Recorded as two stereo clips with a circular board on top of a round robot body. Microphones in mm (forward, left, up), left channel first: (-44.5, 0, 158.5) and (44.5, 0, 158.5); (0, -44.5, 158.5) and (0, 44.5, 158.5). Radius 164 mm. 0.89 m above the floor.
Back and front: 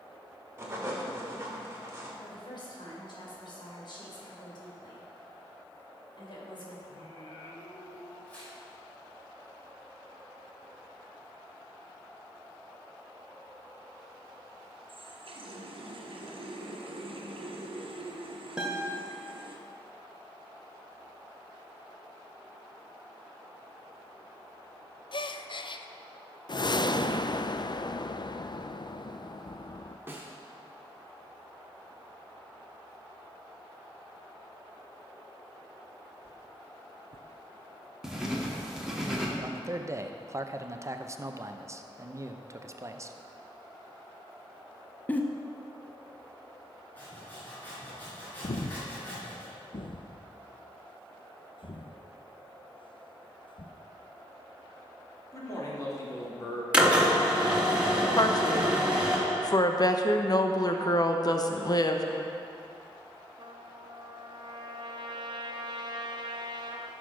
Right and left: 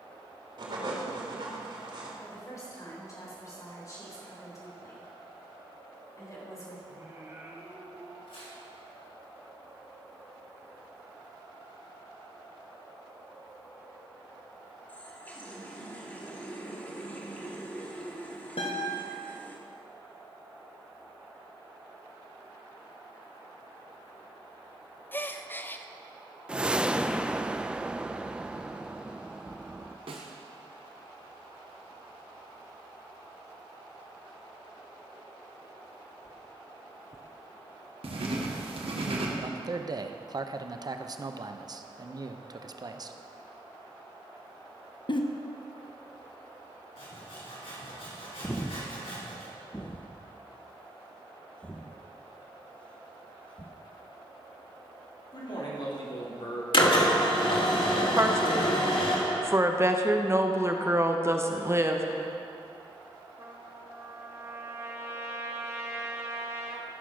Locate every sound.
0.6 s writing: 65° left, 3 m
2.2 s a woman speaking: 145° right, 4 m
6.9 s singing: 155° left, 2.5 m
8.3 s tearing paper: 105° right, 5 m
14.9 s a running tap: 15° right, 1.4 m
18.6 s a guitar: 80° right, 0.8 m
25.1 s a gasp: 155° right, 0.7 m
26.5 s a whoosh: 165° left, 0.6 m
30.1 s a snare drum: 70° left, 0.8 m
36.2 s a whoosh: straight ahead, 0.6 m
38.0 s writing: 85° left, 2.0 m
39.4 s a man speaking: 55° left, 0.9 m
45.1 s a giggle: 110° right, 1.1 m
47.0 s sawing: 110° right, 4.5 m
48.4 s breathing: 165° right, 0.8 m
55.3 s a man speaking: 125° right, 3 m
56.7 s a drill: 75° right, 3 m
58.2 s a woman speaking: 145° left, 1.2 m
63.4 s a trumpet: 30° left, 2.0 m